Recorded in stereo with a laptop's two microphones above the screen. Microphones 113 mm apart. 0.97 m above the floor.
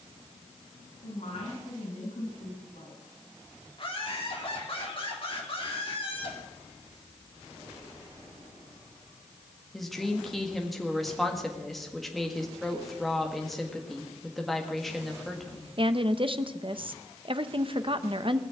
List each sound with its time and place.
1.0 s a woman speaking: 70° left (ahead or behind), 7 m; by 3.0 s 90° left, 8 m
3.8 s laughter: 50° left (ahead or behind), 3 m
9.7 s a woman speaking: centre (ahead or behind), 1.7 m
15.8 s a woman speaking: 45° right (ahead or behind), 0.7 m